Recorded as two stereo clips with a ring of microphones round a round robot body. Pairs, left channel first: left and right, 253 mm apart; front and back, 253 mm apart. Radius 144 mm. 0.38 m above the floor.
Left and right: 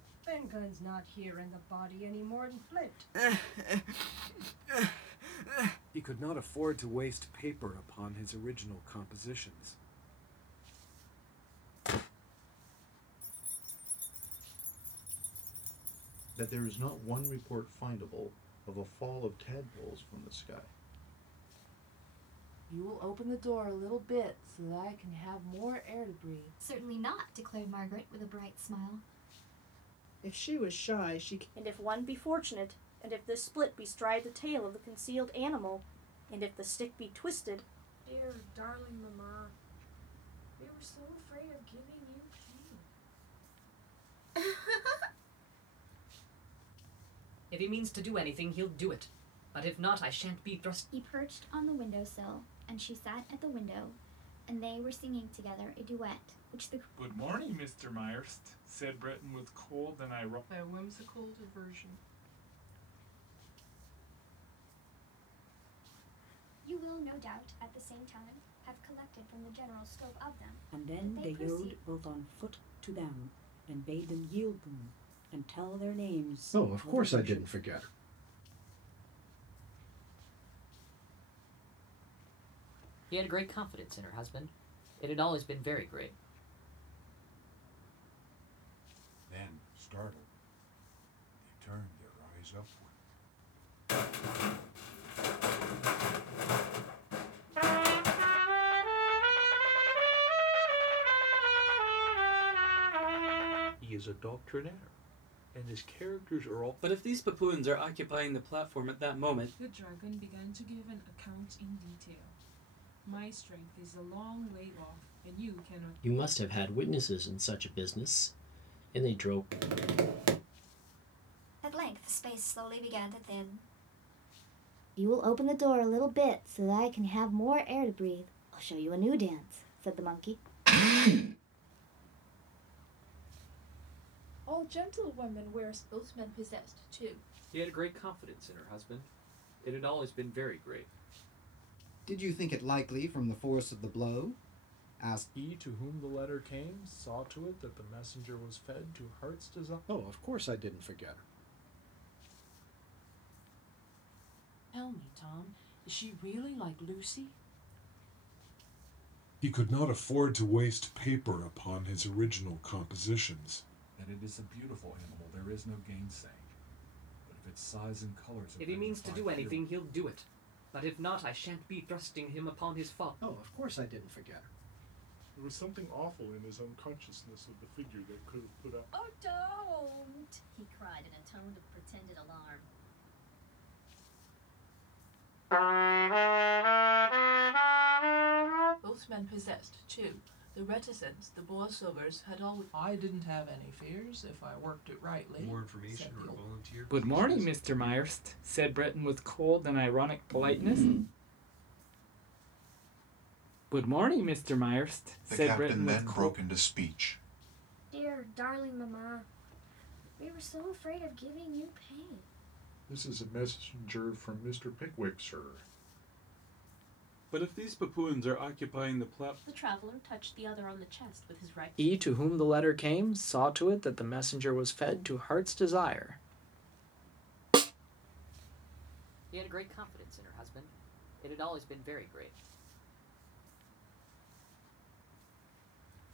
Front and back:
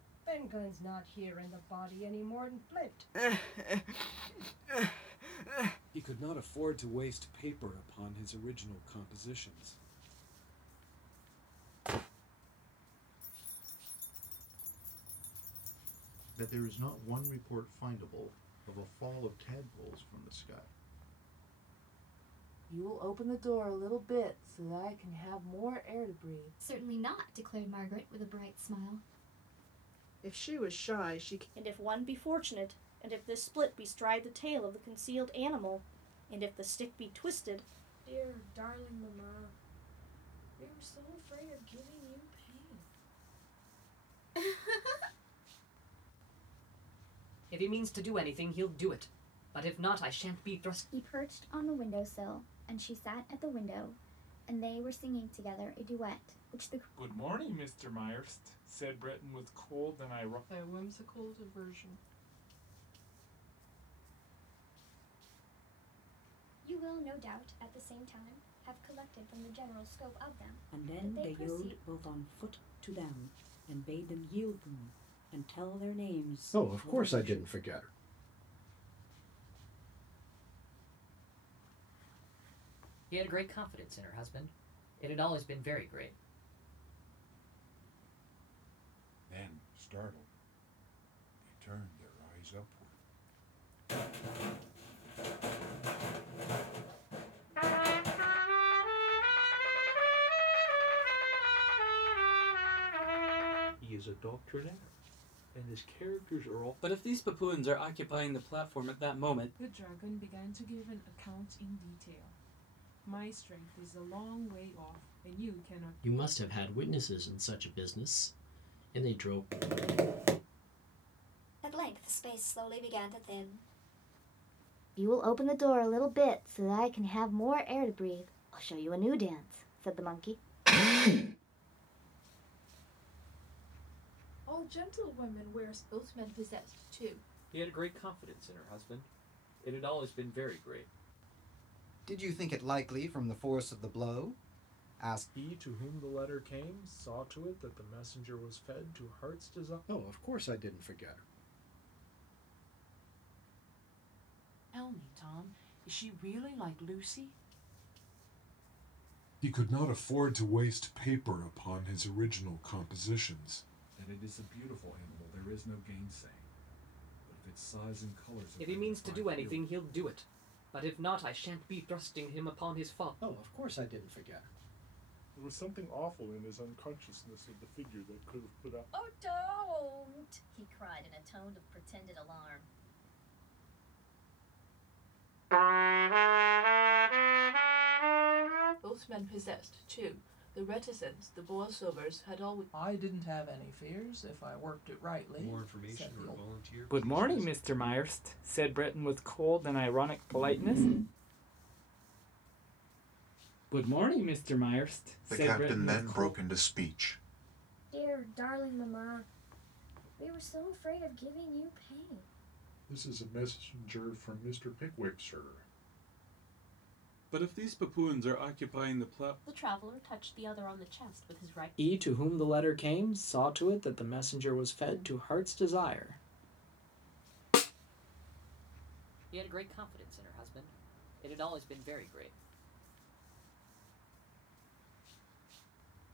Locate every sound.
0.3 s a woman speaking: 65° right, 3.5 m
3.1 s crying: 85° right, 0.5 m
5.9 s a man speaking: 20° left, 0.8 m
11.8 s a gunshot: 95° left, 0.6 m
13.2 s keys jangling: 10° left, 1.3 m
16.4 s a man speaking: 30° left, 1.5 m
22.7 s a woman speaking: 105° right, 2 m
26.6 s a woman speaking: 115° right, 3.5 m
30.2 s a woman speaking: 85° left, 0.8 m
31.6 s a woman speaking: 160° right, 1.1 m
38.1 s a woman speaking: 120° right, 3 m
44.4 s a giggle: 65° right, 3 m
47.5 s a man speaking: 60° right, 3 m
50.9 s a woman speaking: 75° right, 1.8 m
57.0 s a man speaking: 65° right, 3 m
60.5 s a woman speaking: 65° right, 3.5 m
66.6 s a woman speaking: 110° right, 3 m
70.7 s a woman speaking: 50° right, 1.3 m
76.5 s a man speaking: 80° right, 1.1 m
83.1 s a man speaking: 35° left, 1.4 m
89.3 s a man speaking: 130° right, 2.5 m
93.9 s a rattle: 70° left, 0.6 m
97.6 s a trumpet: 35° right, 1.9 m
103.8 s a man speaking: 5° left, 1.2 m
106.8 s a man speaking: 50° right, 1.7 m
109.6 s a woman speaking: 80° right, 2.5 m
116.0 s a man speaking: 35° left, 1.3 m
119.5 s tapping: 100° right, 1.1 m
121.6 s a woman speaking: 70° right, 3 m
125.0 s a woman speaking: 80° right, 0.8 m
130.7 s a drill: 90° right, 3 m
134.5 s a woman speaking: 30° right, 1.7 m
135.9 s a woman speaking: 130° right, 2.5 m
137.5 s a man speaking: 65° right, 2 m
142.1 s a man speaking: 90° left, 1.0 m
145.3 s a man speaking: 50° left, 1.2 m
149.9 s a man speaking: 35° right, 1.0 m
154.7 s a woman speaking: 105° left, 1.4 m
159.4 s a man speaking: 55° left, 1.3 m
164.0 s a man speaking: 40° right, 2.5 m
168.6 s a man speaking: 120° right, 1.3 m
173.2 s a man speaking: 115° right, 2.5 m
175.4 s a man speaking: 80° right, 1.7 m
178.9 s a woman speaking: 90° right, 3.5 m
185.5 s a trumpet: 155° left, 1.2 m
188.8 s a woman speaking: 95° right, 3 m
192.7 s a woman speaking: 80° right, 2.5 m
195.4 s a man speaking: 60° right, 3.5 m
196.9 s a man speaking: 80° right, 1.1 m
200.3 s a whoosh: 100° right, 3 m
203.7 s a man speaking: 15° right, 1.0 m
205.3 s a man speaking: 105° right, 3 m
207.9 s a woman speaking: 75° right, 2.5 m
212.9 s a man speaking: 10° left, 1.7 m
217.3 s a man speaking: 170° right, 0.9 m
219.5 s a woman speaking: 70° right, 3.5 m
221.8 s a man speaking: 10° left, 0.9 m
227.5 s a snare drum: 15° right, 0.6 m
229.3 s a man speaking: 145° right, 1.3 m